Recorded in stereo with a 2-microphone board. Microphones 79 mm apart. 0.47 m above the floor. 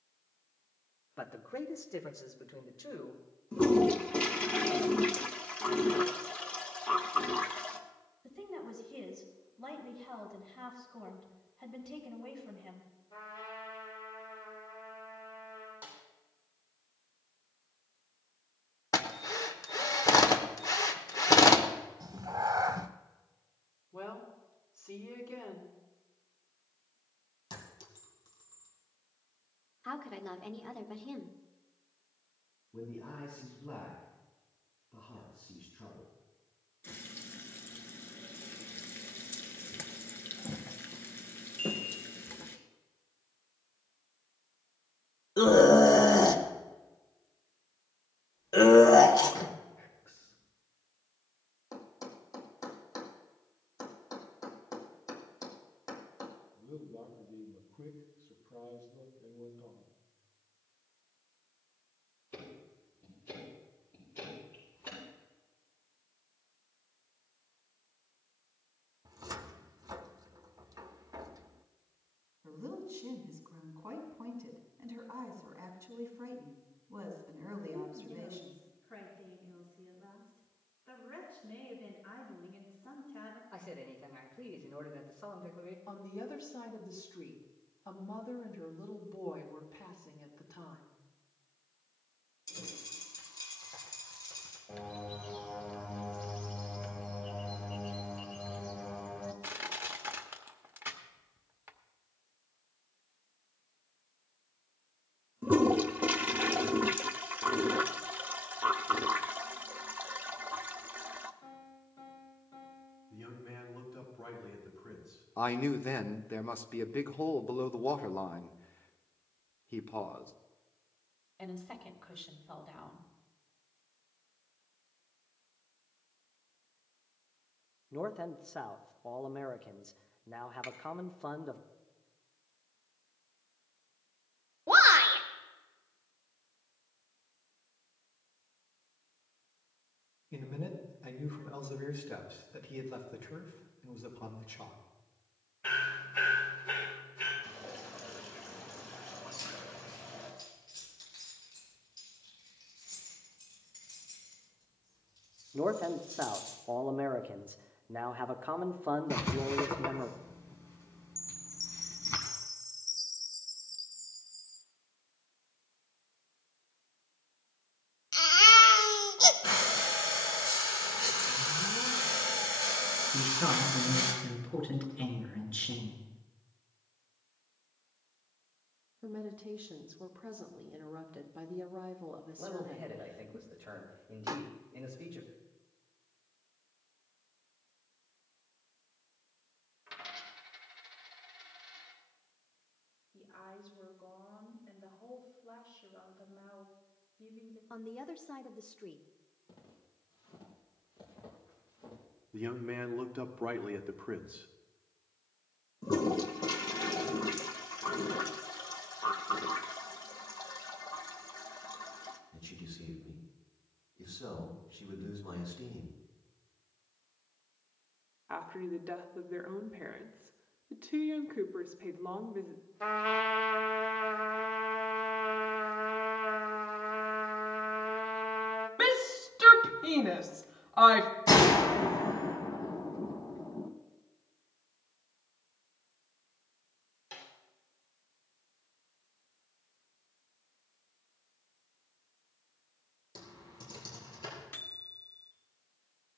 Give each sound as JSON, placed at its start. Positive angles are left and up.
{"t": 1.2, "sound": "a man speaking", "side_deg": 25, "distance_m": 0.9}
{"t": 3.5, "sound": "a toilet flushing", "side_deg": 15, "distance_m": 1.2}
{"t": 8.2, "sound": "a woman speaking", "side_deg": 10, "distance_m": 4.5}
{"t": 13.1, "sound": "a trumpet", "side_deg": 85, "distance_m": 6.0}
{"t": 15.8, "sound": "a snare drum", "side_deg": -20, "distance_m": 3.0}
{"t": 18.9, "sound": "a drill", "side_deg": 50, "distance_m": 0.9}
{"t": 22.0, "sound": "a cat meowing", "side_deg": -60, "distance_m": 0.8}
{"t": 23.9, "sound": "a woman speaking", "side_deg": 40, "distance_m": 3.5}
{"t": 27.5, "sound": "a clink", "side_deg": 80, "distance_m": 2.0}
{"t": 29.8, "sound": "a woman speaking", "side_deg": 5, "distance_m": 1.1}
{"t": 32.7, "sound": "a man speaking", "side_deg": 25, "distance_m": 4.0}
{"t": 36.8, "sound": "frying", "side_deg": 30, "distance_m": 1.1}
{"t": 41.6, "sound": "a chime", "side_deg": 20, "distance_m": 6.0}
{"t": 45.4, "sound": "a scream", "side_deg": 60, "distance_m": 1.5}
{"t": 49.8, "sound": "whispering", "side_deg": 30, "distance_m": 1.0}
{"t": 51.7, "sound": "a thud", "side_deg": 45, "distance_m": 1.9}
{"t": 56.5, "sound": "a man speaking", "side_deg": 40, "distance_m": 2.5}
{"t": 62.3, "sound": "ticking", "side_deg": 30, "distance_m": 8.0}
{"t": 69.0, "sound": "a cupboard door", "side_deg": -50, "distance_m": 0.7}
{"t": 72.4, "sound": "a woman speaking", "side_deg": -30, "distance_m": 4.5}
{"t": 77.7, "sound": "a woman speaking", "side_deg": 25, "distance_m": 4.5}
{"t": 83.5, "sound": "a man speaking", "side_deg": 15, "distance_m": 4.0}
{"t": 85.9, "sound": "a woman speaking", "side_deg": 50, "distance_m": 3.0}
{"t": 92.5, "sound": "a dropped coin", "side_deg": 55, "distance_m": 3.0}
{"t": 94.7, "sound": "a bird", "side_deg": 15, "distance_m": 2.0}
{"t": 99.4, "sound": "crushing", "side_deg": -25, "distance_m": 1.0}
{"t": 105.4, "sound": "a toilet flushing", "side_deg": -20, "distance_m": 0.6}
{"t": 111.4, "sound": "a piano", "side_deg": 55, "distance_m": 4.0}
{"t": 113.1, "sound": "a man speaking", "side_deg": 50, "distance_m": 6.0}
{"t": 115.4, "sound": "a man speaking", "side_deg": 25, "distance_m": 0.7}
{"t": 121.4, "sound": "a woman speaking", "side_deg": 10, "distance_m": 2.0}
{"t": 127.9, "sound": "a man speaking", "side_deg": 10, "distance_m": 0.7}
{"t": 130.6, "sound": "a finger snap", "side_deg": 20, "distance_m": 1.9}
{"t": 134.7, "sound": "a shout", "side_deg": -35, "distance_m": 1.5}
{"t": 140.3, "sound": "a man speaking", "side_deg": 30, "distance_m": 2.5}
{"t": 145.6, "sound": "hammering", "side_deg": 25, "distance_m": 6.5}
{"t": 147.4, "sound": "dripping", "side_deg": 35, "distance_m": 5.5}
{"t": 149.3, "sound": "keys jangling", "side_deg": 70, "distance_m": 7.0}
{"t": 155.5, "sound": "a man speaking", "side_deg": -25, "distance_m": 0.8}
{"t": 159.1, "sound": "writing", "side_deg": 35, "distance_m": 1.8}
{"t": 161.2, "sound": "a chime", "side_deg": -45, "distance_m": 0.5}
{"t": 168.1, "sound": "a baby crying", "side_deg": 60, "distance_m": 0.6}
{"t": 169.4, "sound": "breathing", "side_deg": 85, "distance_m": 3.0}
{"t": 173.1, "sound": "a man speaking", "side_deg": 25, "distance_m": 5.5}
{"t": 179.0, "sound": "a woman speaking", "side_deg": -20, "distance_m": 0.9}
{"t": 182.4, "sound": "a man speaking", "side_deg": -20, "distance_m": 2.0}
{"t": 184.3, "sound": "a pop", "side_deg": -45, "distance_m": 0.6}
{"t": 189.9, "sound": "a dropped coin", "side_deg": -10, "distance_m": 3.0}
{"t": 193.1, "sound": "a woman speaking", "side_deg": 55, "distance_m": 6.0}
{"t": 197.7, "sound": "a woman speaking", "side_deg": 15, "distance_m": 0.7}
{"t": 199.5, "sound": "footsteps", "side_deg": 70, "distance_m": 3.5}
{"t": 202.3, "sound": "a man speaking", "side_deg": -20, "distance_m": 0.9}
{"t": 205.8, "sound": "a toilet flushing", "side_deg": 60, "distance_m": 1.2}
{"t": 212.3, "sound": "a man speaking", "side_deg": 75, "distance_m": 4.0}
{"t": 218.3, "sound": "a woman speaking", "side_deg": -20, "distance_m": 0.9}
{"t": 222.8, "sound": "a trumpet", "side_deg": 15, "distance_m": 1.3}
{"t": 228.8, "sound": "a shout", "side_deg": -5, "distance_m": 0.7}
{"t": 231.3, "sound": "a gunshot", "side_deg": 55, "distance_m": 1.2}
{"t": 237.1, "sound": "a snare drum", "side_deg": 30, "distance_m": 2.5}
{"t": 243.2, "sound": "typing on a keyboard", "side_deg": 85, "distance_m": 4.5}
{"t": 244.5, "sound": "a microwave", "side_deg": 25, "distance_m": 0.6}